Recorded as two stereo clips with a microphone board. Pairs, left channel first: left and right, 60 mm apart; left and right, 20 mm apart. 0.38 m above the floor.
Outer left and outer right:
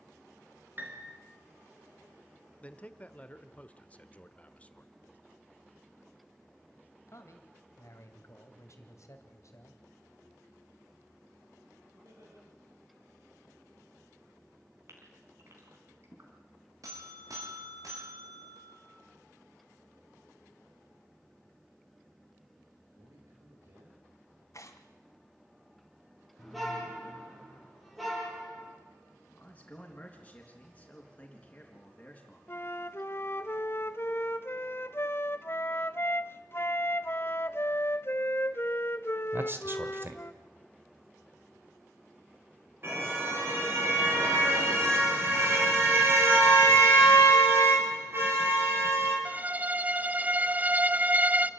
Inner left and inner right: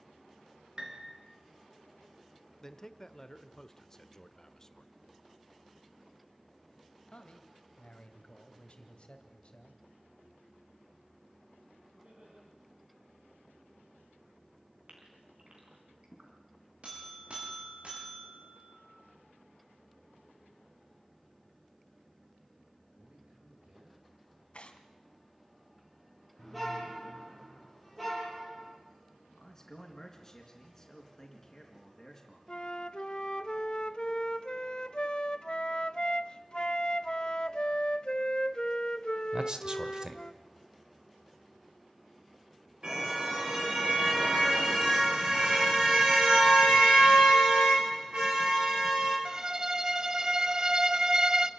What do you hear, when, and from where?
0.8 s a piano: 35° right (ahead or behind), 2.5 m
2.6 s a man speaking: 25° left (ahead or behind), 1.0 m
7.1 s a man speaking: 55° left (ahead or behind), 2 m
11.9 s laughter: 75° right (ahead or behind), 5 m
14.9 s a gasp: 50° right (ahead or behind), 3.5 m
16.8 s a buzzer: 70° right (ahead or behind), 7 m
22.9 s a man speaking: 60° right (ahead or behind), 7 m
24.5 s tearing paper: 60° left (ahead or behind), 1.3 m
26.4 s a car horn: centre (ahead or behind), 5 m
29.3 s a man speaking: 25° left (ahead or behind), 3.5 m
32.5 s a flute: 40° left (ahead or behind), 0.7 m
39.3 s a man speaking: 40° right (ahead or behind), 1.6 m
42.8 s a car horn: 40° right (ahead or behind), 4.5 m
49.2 s a violin: 30° right (ahead or behind), 0.7 m